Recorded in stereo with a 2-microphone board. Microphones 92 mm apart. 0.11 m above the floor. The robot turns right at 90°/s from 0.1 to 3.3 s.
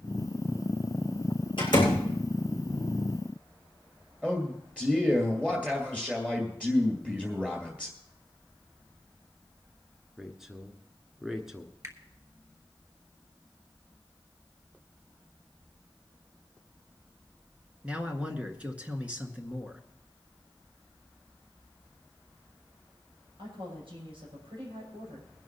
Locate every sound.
1.6 s a door slam: 70° left (ahead or behind), 6 m; by 2.0 s 30° left (ahead or behind), 6 m
4.2 s a man speaking: 15° right (ahead or behind), 2.5 m
10.2 s a woman speaking: 5° right (ahead or behind), 1.2 m
11.8 s a finger snap: 35° right (ahead or behind), 1.9 m
17.8 s a man speaking: 15° right (ahead or behind), 1.5 m
23.4 s a woman speaking: 70° right (ahead or behind), 7 m